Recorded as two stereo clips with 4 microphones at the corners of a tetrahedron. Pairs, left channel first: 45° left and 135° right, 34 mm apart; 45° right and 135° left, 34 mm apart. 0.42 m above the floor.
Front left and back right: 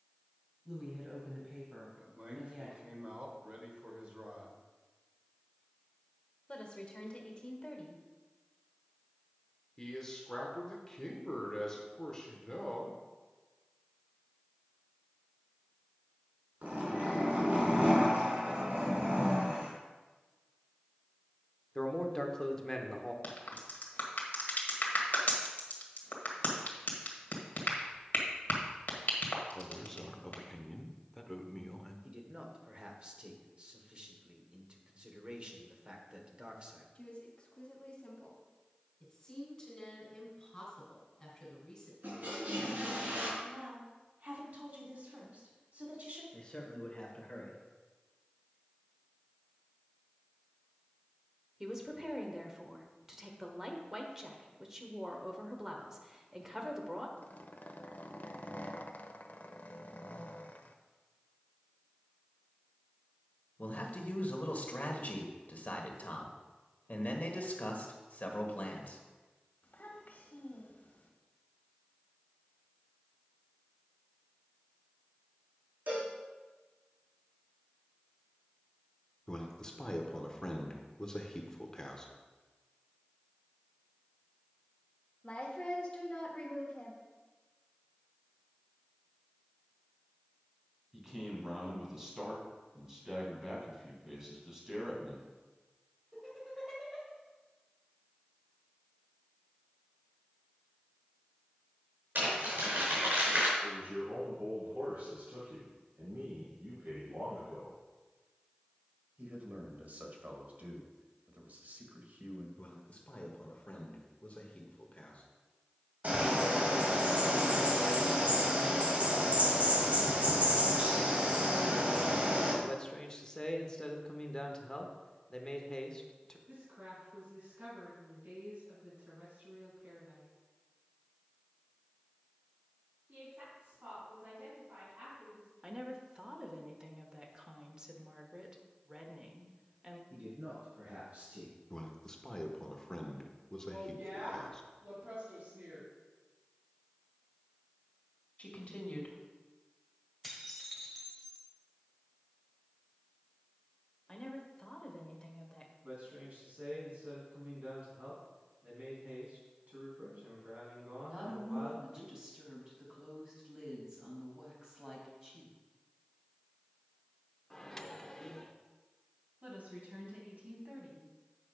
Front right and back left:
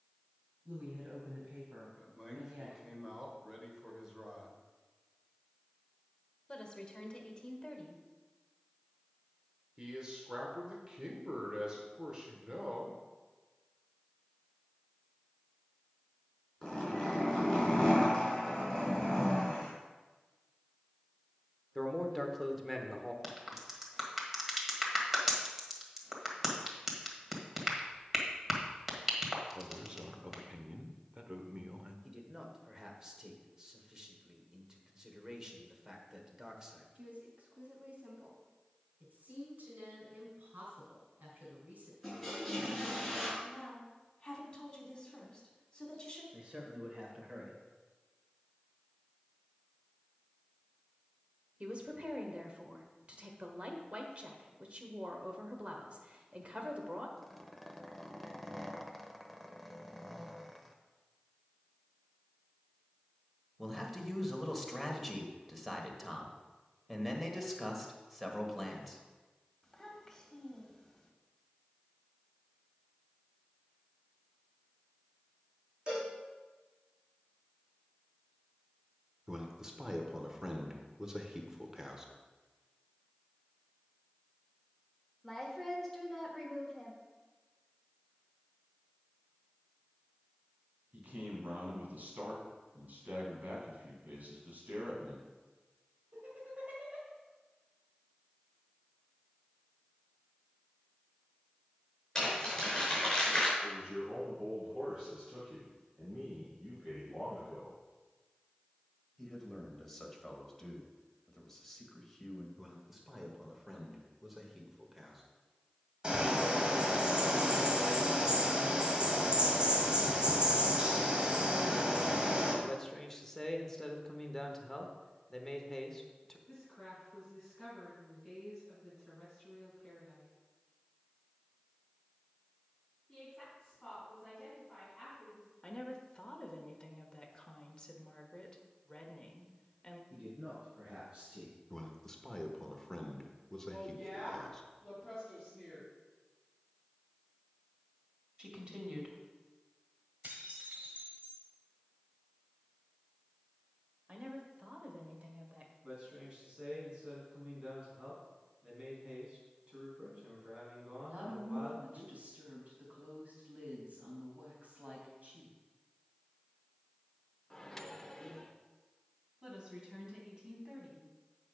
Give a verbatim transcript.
Louis had opened the paper. At length And he yet came out, ready for his ride. Let us return to eighteen thirty. He is Scrapper the Kingbird, as of course you know. There were more dark-clothed men in the hall. Others are of opinion that oatmeal and... He did not, perhaps, take sufficiently into consideration the fact that Darkseid... She was exquisitely simple. It seemed to Ned impossible after the recent... Well, having told you this first, so that you should... They certainly would have to hurry. He was preparing, therefore, to take the light white jacket which she wore over her blouse and cover the broad... We'll have to use a little strategy, decided Tom. And then they discussed several plans. Okay. Well, to spy upon a friend was a hateful task. My friends do not remove him. He came round with a start and staggered back a few paces to stare at me. It was your own old horse as took you, and me you paid long ago. He had learned, as such fellows do, that there was a secret hue in... Well, to spy upon a friend was a hateful task. Quite strange to say, instead of coming down to help, they made haste to... This craft was discovered in the days of the terrestrial paradise. The exact spot was identified after the... I never thought of anything of that kind, said Margaret, reddening, and... He did not, perhaps, take... Well, to spy upon a friend was a oh, hateful yeah? task. Lepresto sneered. She continued. I never thought of anything of that... Quite strange to say, instead of coming down to help, they made haste to reproach him for having gone Not on a, a wild movement goose. Disturbed the closed lids on the wax-like cheek. Let us return to eighteen thirty.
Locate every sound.
0.7 s a woman speaking: 155° left, 2.5 m
2.0 s a man speaking: 155° right, 1.6 m
6.5 s a woman speaking: 5° left, 1.6 m
9.8 s a man speaking: 100° left, 1.3 m
16.6 s a zipper: 125° right, 4.5 m
21.8 s a man speaking: 40° left, 0.9 m
23.2 s a crack: 55° left, 1.5 m
29.6 s a man speaking: 120° left, 1.0 m
32.0 s a man speaking: 165° right, 1.4 m
37.0 s a woman speaking: 100° left, 2 m
39.0 s a woman speaking: 110° left, 3 m
42.0 s a toilet flushing: 135° right, 4.5 m
43.4 s a woman speaking: 115° right, 2.5 m
46.3 s a man speaking: 90° left, 1.9 m
51.6 s a woman speaking: 155° left, 1.3 m
57.2 s a zipper: 40° left, 0.6 m
63.6 s a man speaking: 45° left, 1.4 m
69.6 s a child speaking: 35° left, 1.7 m
75.9 s a cowbell: 165° right, 4.5 m
79.3 s a man speaking: 85° left, 1.1 m
85.2 s a woman speaking: 30° left, 1.4 m
90.9 s a man speaking: 155° left, 3 m
96.1 s laughter: 145° left, 2.5 m
102.2 s crumpling: 120° right, 4.5 m
103.6 s a man speaking: 155° right, 4.5 m
109.2 s a man speaking: 125° right, 1.7 m
112.6 s a man speaking: 50° left, 1.4 m
116.0 s a bird: 170° right, 1.6 m
122.7 s a man speaking: 10° left, 1.0 m
126.5 s a woman speaking: 140° right, 4 m
133.1 s a woman speaking: 125° right, 4 m
135.6 s a woman speaking: 90° right, 1.2 m
140.1 s a man speaking: 155° right, 4.5 m
141.7 s a man speaking: 10° left, 1.0 m
143.7 s a woman speaking: 130° right, 4 m
148.4 s a woman speaking: 80° left, 2 m
150.2 s dishes clattering: 135° left, 1.5 m
154.1 s a woman speaking: 110° left, 1.7 m
155.8 s a man speaking: 165° right, 4 m
161.1 s a woman speaking: 160° left, 3 m
167.5 s a microwave: straight ahead, 0.7 m
169.4 s a woman speaking: 165° right, 3 m